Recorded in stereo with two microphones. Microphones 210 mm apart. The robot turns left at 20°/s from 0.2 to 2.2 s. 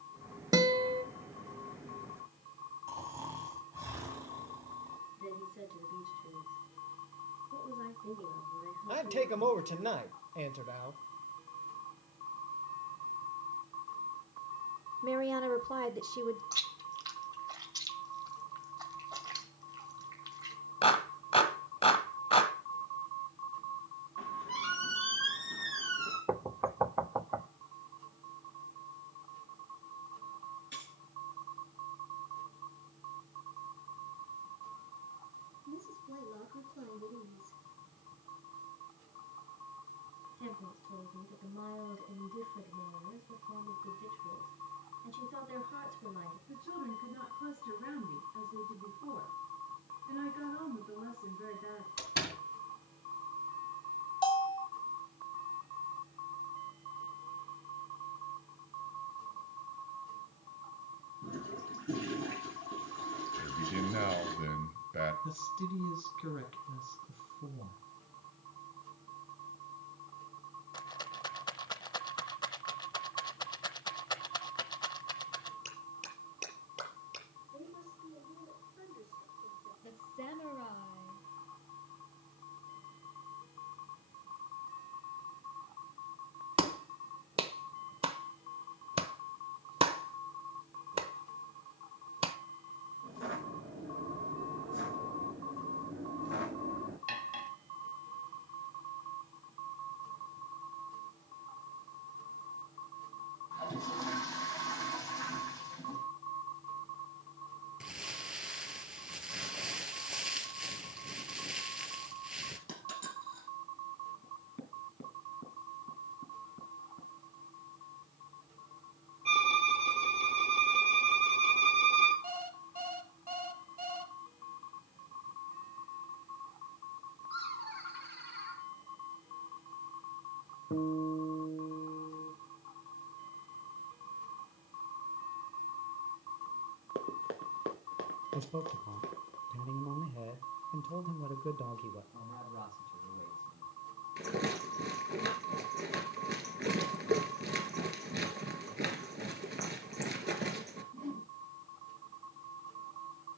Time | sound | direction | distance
0.5 | a guitar | 20° right (ahead or behind) | 1.1 m
2.9 | snoring | 15° right (ahead or behind) | 3 m
5.2 | a woman speaking | 60° right (ahead or behind) | 6 m
8.9 | a man speaking | 35° right (ahead or behind) | 1.0 m
15.0 | a woman speaking | 20° right (ahead or behind) | 0.8 m
16.5 | chewing | 20° right (ahead or behind) | 1.5 m
20.8 | a clap | 25° left (ahead or behind) | 1.4 m
24.2 | a squeak | 75° right (ahead or behind) | 6.5 m
26.3 | knocking | 15° right (ahead or behind) | 0.6 m
30.7 | keys jangling | 60° right (ahead or behind) | 4 m
35.7 | a woman speaking | 80° right | 5 m
40.4 | a woman speaking | 70° right (ahead or behind) | 4 m
46.5 | a woman speaking | 70° right (ahead or behind) | 5 m
52.0 | a door slam | 50° left (ahead or behind) | 2 m
54.2 | a bell | 20° left (ahead or behind) | 0.8 m
61.2 | a toilet flushing | 75° right (ahead or behind) | 4 m
63.4 | a man speaking | 50° right (ahead or behind) | 1.6 m
65.2 | a woman speaking | 70° right (ahead or behind) | 3 m
70.7 | a rattle | 20° left (ahead or behind) | 0.6 m
75.7 | a clap | 35° right (ahead or behind) | 7.5 m
77.5 | a woman speaking | 50° right (ahead or behind) | 6 m
79.8 | a woman speaking | 35° left (ahead or behind) | 1.0 m
86.6 | a clap | 25° right (ahead or behind) | 1.0 m
93.0 | footsteps | 70° right (ahead or behind) | 7 m
97.1 | cutlery clinking | 40° right (ahead or behind) | 1.5 m
103.5 | a toilet flushing | 15° left (ahead or behind) | 3.5 m
107.8 | crumpling | 5° right (ahead or behind) | 1.7 m
112.7 | a dropped coin | 40° right (ahead or behind) | 7 m
114.2 | knocking | 70° left (ahead or behind) | 2 m
119.2 | a violin | 30° right (ahead or behind) | 2.5 m
122.2 | an alarm clock | 40° right (ahead or behind) | 1.1 m
127.3 | laughter | 55° right (ahead or behind) | 3 m
130.7 | a guitar | 75° left (ahead or behind) | 1.8 m
136.9 | running footsteps | 75° right (ahead or behind) | 1.3 m
138.3 | a man speaking | 30° right (ahead or behind) | 1.0 m
142.1 | a man speaking | 65° right (ahead or behind) | 8 m
144.2 | a rattle | 55° right (ahead or behind) | 1.7 m
150.9 | a whoosh | 40° right (ahead or behind) | 1.6 m